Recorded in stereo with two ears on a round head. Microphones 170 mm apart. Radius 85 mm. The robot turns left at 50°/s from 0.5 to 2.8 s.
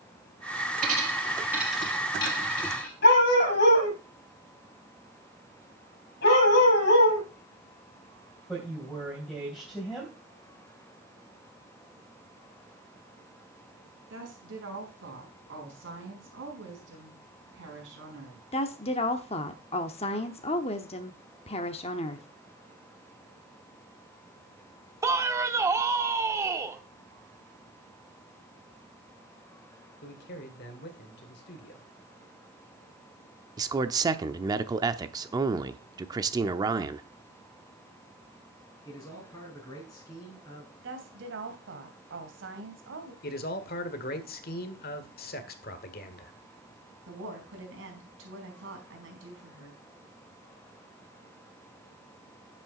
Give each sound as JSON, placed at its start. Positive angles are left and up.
{"t": 0.8, "sound": "a dropped coin", "side_deg": -45, "distance_m": 5.0}
{"t": 3.0, "sound": "a dog barking", "side_deg": 55, "distance_m": 6.0}
{"t": 8.5, "sound": "a woman speaking", "side_deg": 0, "distance_m": 3.0}
{"t": 14.1, "sound": "a woman speaking", "side_deg": -70, "distance_m": 5.5}
{"t": 18.5, "sound": "a woman speaking", "side_deg": 30, "distance_m": 1.0}
{"t": 25.0, "sound": "a man speaking", "side_deg": -15, "distance_m": 1.1}
{"t": 30.0, "sound": "a man speaking", "side_deg": 60, "distance_m": 2.5}
{"t": 33.6, "sound": "a man speaking", "side_deg": -20, "distance_m": 0.7}
{"t": 38.9, "sound": "a man speaking", "side_deg": 20, "distance_m": 4.5}
{"t": 40.8, "sound": "a woman speaking", "side_deg": -70, "distance_m": 2.5}
{"t": 43.2, "sound": "a man speaking", "side_deg": 50, "distance_m": 1.5}
{"t": 47.1, "sound": "a woman speaking", "side_deg": -75, "distance_m": 4.5}